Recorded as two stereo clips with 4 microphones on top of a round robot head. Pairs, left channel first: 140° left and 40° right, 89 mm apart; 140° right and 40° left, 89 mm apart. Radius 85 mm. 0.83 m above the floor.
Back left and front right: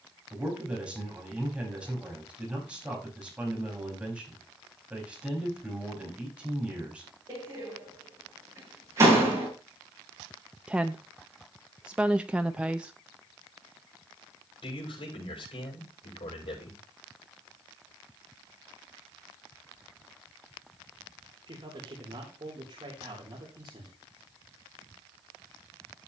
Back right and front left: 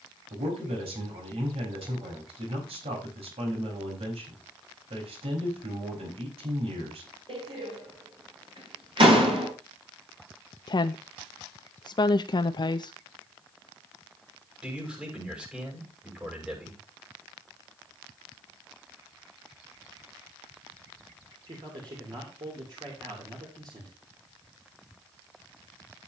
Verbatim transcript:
The work of Edison on the incandescent lamps did not stop at this fundamental invention, but extended through more than eighteen years. ten. Spanish canapes. Do you sleep in your skin? Retorted Debbie. She felt that she could not hold the tray out another instant.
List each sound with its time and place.
0.3 s a man speaking: 40° left, 5.5 m
7.3 s a door slam: 15° left, 9.5 m
10.7 s a woman speaking: 115° right, 0.5 m
14.6 s a man speaking: 120° left, 6 m
21.5 s a man speaking: straight ahead, 3 m